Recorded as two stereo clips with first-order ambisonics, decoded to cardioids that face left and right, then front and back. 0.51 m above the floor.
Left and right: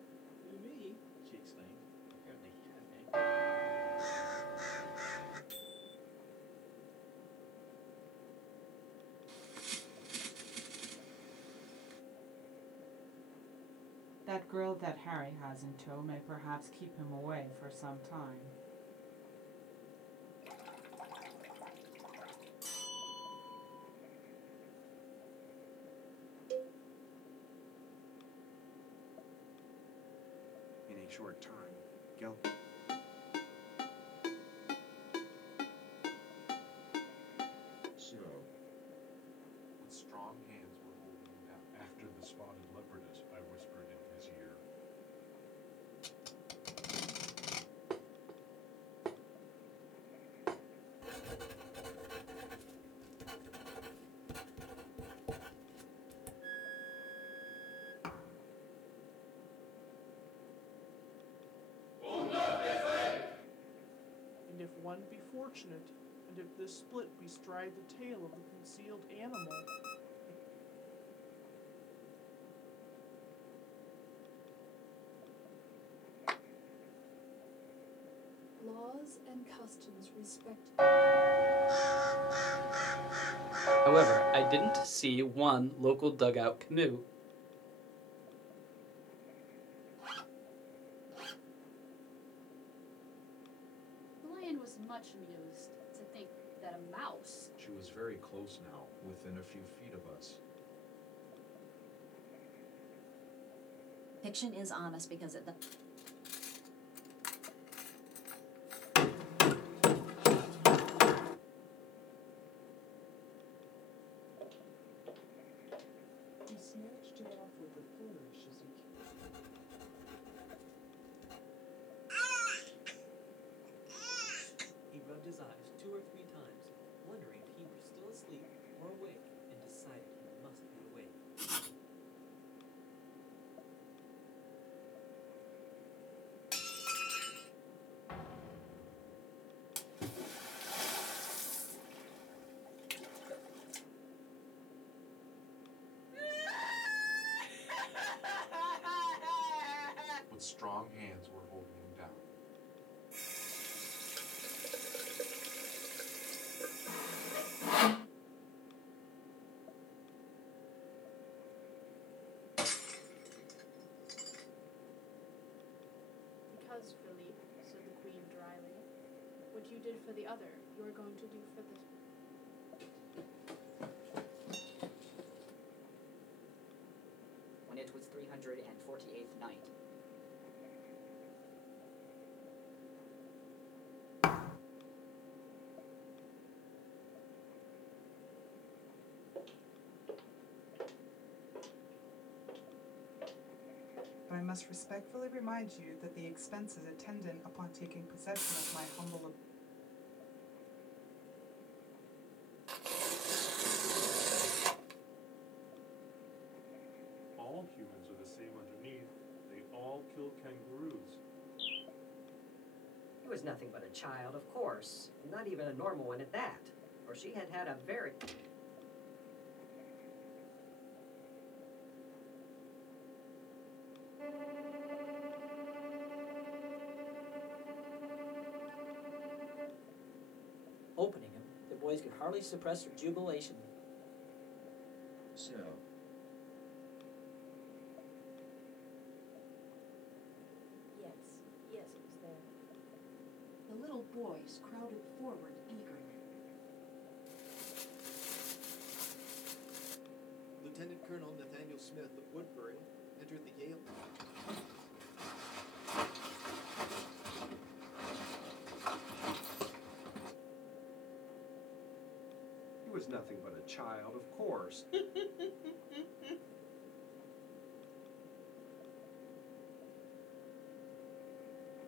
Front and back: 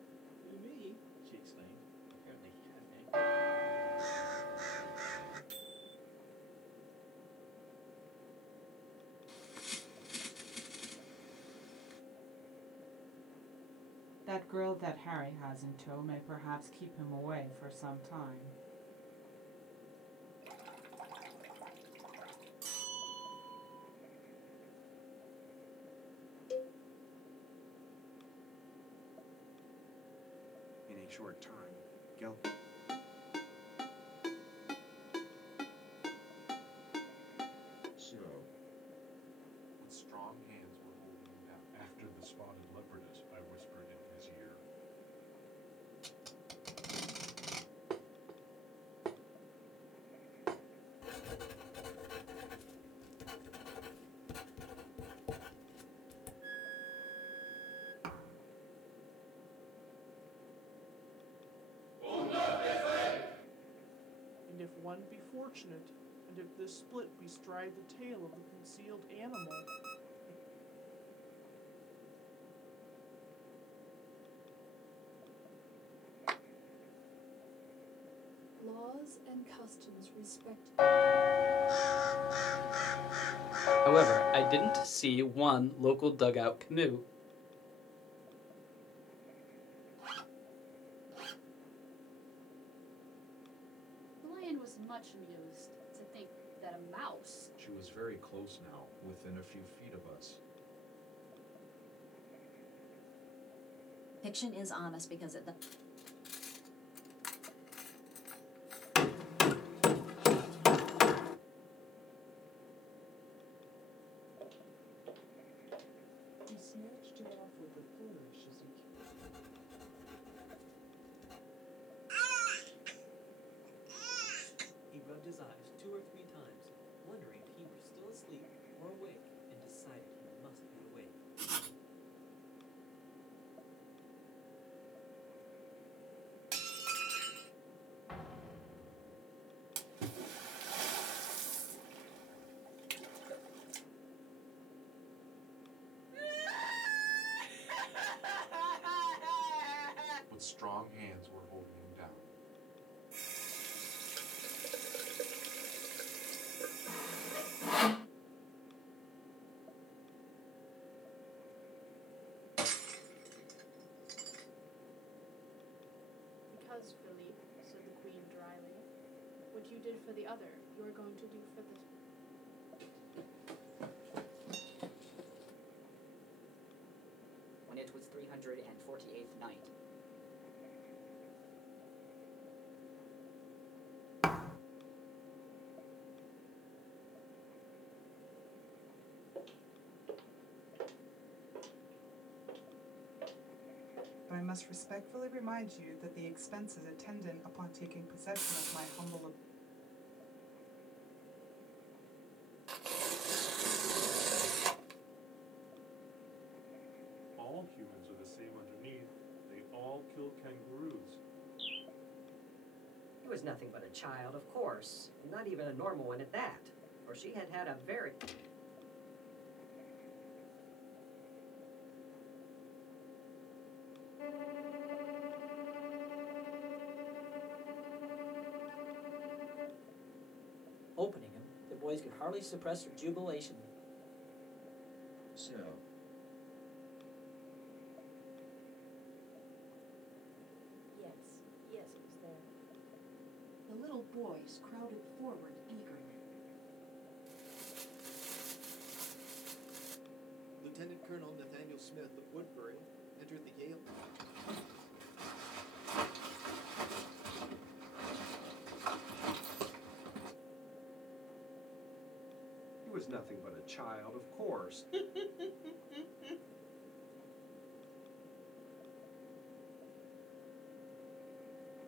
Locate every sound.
0.4 s a man speaking: 175° right, 1.8 m; by 3.0 s straight behind, 3 m
3.1 s a bell: 165° left, 0.8 m
5.5 s a microwave: 170° right, 1.8 m
9.3 s a bird: 75° right, 1.0 m
14.3 s a woman speaking: 140° right, 1.1 m
20.4 s dripping: 160° left, 2.5 m
22.6 s a bell: 175° left, 3 m
26.5 s a cowbell: 65° right, 0.6 m
30.9 s a man speaking: 100° left, 0.7 m
32.4 s a ringtone: 80° left, 1.0 m
38.0 s a man speaking: 80° right, 1.3 m
39.8 s a man speaking: straight behind, 2.5 m
41.7 s a man speaking: 170° left, 3 m
46.0 s tape being pulled: 105° left, 1.3 m
47.9 s dishes clattering: 140° right, 0.5 m
51.0 s writing: 5° left, 0.9 m
56.4 s a flute: 170° right, 1.0 m
58.0 s a thud: 165° left, 1.4 m
62.0 s a shout: 160° left, 3 m
64.5 s a woman speaking: 155° left, 0.7 m
69.3 s an alarm clock: 105° left, 1.2 m
76.3 s a clap: 170° left, 0.9 m
78.6 s a woman speaking: 160° left, 2 m
80.8 s a bell: 10° left, 0.9 m
83.8 s a man speaking: 40° right, 0.8 m
90.0 s a zipper: 160° right, 1.8 m
94.2 s a woman speaking: 145° left, 1.5 m
97.6 s a man speaking: 165° left, 2.5 m
104.2 s a woman speaking: 95° right, 0.9 m
105.6 s cutlery clinking: 65° left, 0.7 m
109.0 s hammering: 60° left, 0.6 m
114.4 s footsteps: 115° right, 0.7 m; by 117.4 s 150° left, 2.5 m
116.5 s a woman speaking: 165° left, 2.5 m
118.9 s writing: 85° left, 1.0 m
122.1 s a baby crying: 170° right, 2 m
124.9 s a man speaking: 20° left, 1.2 m
131.4 s writing: 165° left, 2.5 m
136.5 s dishes clattering: 160° left, 1.7 m
138.1 s an explosion: 85° left, 1.0 m
139.8 s a splash: 170° left, 1.3 m
146.1 s crying: 175° left, 1.9 m
150.3 s a man speaking: 175° right, 3 m
153.1 s a running tap: 165° right, 1.0 m
156.9 s sawing: 75° left, 0.7 m
162.6 s breaking glass: 165° left, 3 m
166.5 s a woman speaking: 170° left, 1.4 m
172.8 s running footsteps: 160° left, 2 m; by 175.5 s 30° left, 0.7 m
174.5 s a guitar: 165° right, 1.2 m
177.7 s a man speaking: 170° left, 1.6 m
184.2 s a thud: 90° left, 0.5 m
189.3 s footsteps: 110° right, 0.5 m; by 194.2 s 175° left, 3 m
194.3 s a woman speaking: 160° left, 2.5 m
198.3 s a hiss: straight behind, 1.4 m
202.7 s tearing paper: 140° right, 0.7 m
207.4 s a man speaking: straight behind, 2.5 m
211.6 s a bird: 95° left, 0.6 m
213.2 s a man speaking: 165° left, 1.8 m
218.2 s a gunshot: 25° right, 0.6 m
224.2 s a violin: 10° right, 0.6 m
231.0 s a man speaking: 95° left, 1.2 m
235.4 s a man speaking: 140° right, 1.2 m
240.9 s a woman speaking: 170° left, 1.4 m
243.7 s a woman speaking: 170° right, 2.0 m
247.3 s tearing paper: 115° left, 0.8 m
250.6 s a man speaking: 170° left, 1.0 m
253.9 s a zipper: 175° right, 3 m
259.3 s a dropped coin: 170° left, 0.9 m
262.9 s a man speaking: 105° left, 0.9 m
264.9 s laughter: 95° left, 1.2 m